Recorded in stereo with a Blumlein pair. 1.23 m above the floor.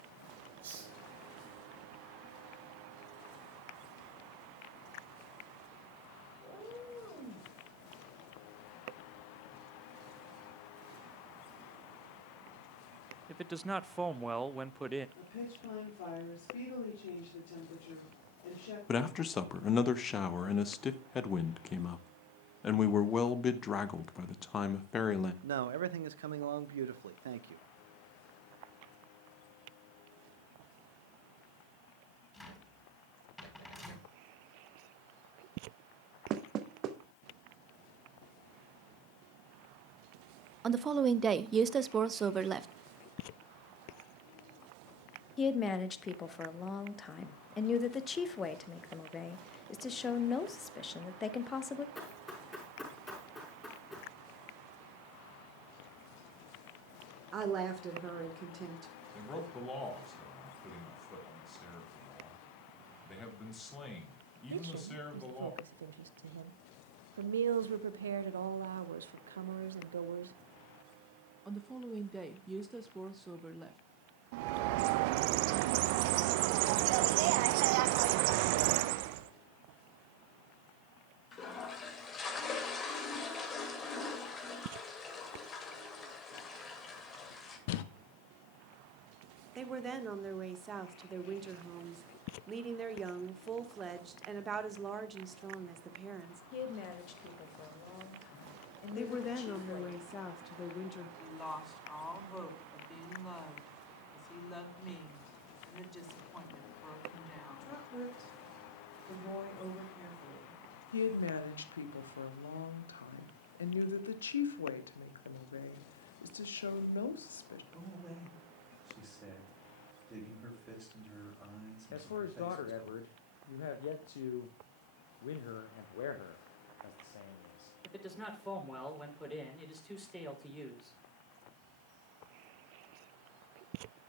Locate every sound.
0.6 s a hiss: 65° right, 2.5 m
6.4 s a cat meowing: 15° left, 5 m
13.3 s a man speaking: 10° right, 0.5 m
15.2 s a woman speaking: 55° left, 2.5 m
18.9 s a man speaking: 25° left, 0.7 m
25.4 s a man speaking: 60° right, 0.5 m
32.3 s a cupboard door: 10° left, 5.5 m
36.3 s knocking: 35° right, 1.0 m
40.6 s a woman speaking: 20° right, 0.8 m
45.4 s a woman speaking: 20° left, 1.1 m
52.0 s running footsteps: 5° left, 5 m
57.3 s a woman speaking: 25° right, 1.6 m
59.1 s a man speaking: 20° left, 3.5 m
64.5 s a woman speaking: 65° right, 0.6 m
71.5 s a woman speaking: 10° right, 0.8 m
74.3 s a bird: 50° right, 0.6 m
81.3 s a toilet flushing: 25° left, 2 m
87.7 s crumpling: 50° left, 0.7 m
89.5 s a woman speaking: 20° right, 1.5 m
96.5 s a woman speaking: 40° left, 2.5 m
99.0 s a woman speaking: 25° left, 0.9 m
101.2 s a woman speaking: 10° left, 4.5 m
107.6 s a woman speaking: 30° left, 3 m
110.9 s a woman speaking: 70° left, 1.0 m
117.7 s a man speaking: 10° right, 3 m
121.9 s a man speaking: 60° left, 0.7 m
127.8 s a man speaking: 5° left, 3 m